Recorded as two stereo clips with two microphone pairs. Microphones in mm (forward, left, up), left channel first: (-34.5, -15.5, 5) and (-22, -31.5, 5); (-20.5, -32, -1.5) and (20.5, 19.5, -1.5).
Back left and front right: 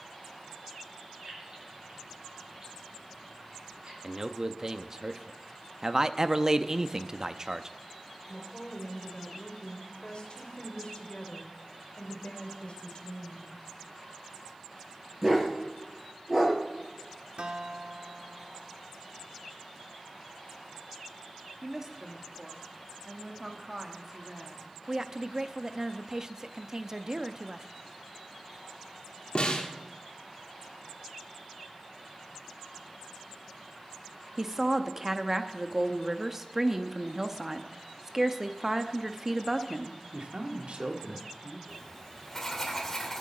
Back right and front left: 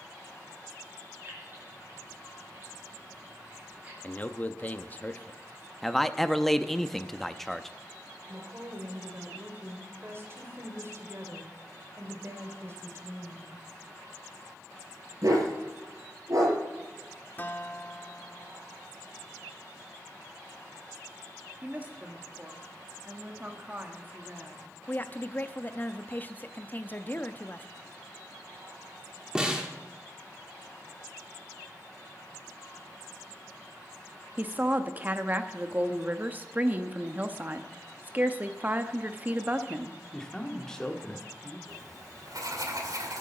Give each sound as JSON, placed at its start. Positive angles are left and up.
{"t": 1.2, "sound": "keys jangling", "azimuth_deg": 0, "distance_m": 6.0}
{"t": 4.0, "sound": "a man speaking", "azimuth_deg": -90, "distance_m": 0.5}
{"t": 5.8, "sound": "a man speaking", "azimuth_deg": -50, "distance_m": 0.5}
{"t": 8.3, "sound": "a woman speaking", "azimuth_deg": 100, "distance_m": 2.5}
{"t": 15.2, "sound": "a dog barking", "azimuth_deg": 20, "distance_m": 5.0}
{"t": 17.4, "sound": "a guitar", "azimuth_deg": -75, "distance_m": 0.8}
{"t": 21.6, "sound": "a woman speaking", "azimuth_deg": 0, "distance_m": 1.3}
{"t": 24.9, "sound": "a woman speaking", "azimuth_deg": -90, "distance_m": 0.6}
{"t": 29.4, "sound": "a snare drum", "azimuth_deg": 130, "distance_m": 1.8}
{"t": 34.4, "sound": "a woman speaking", "azimuth_deg": 5, "distance_m": 0.8}
{"t": 40.1, "sound": "a man speaking", "azimuth_deg": -50, "distance_m": 1.3}
{"t": 41.7, "sound": "writing", "azimuth_deg": 60, "distance_m": 2.0}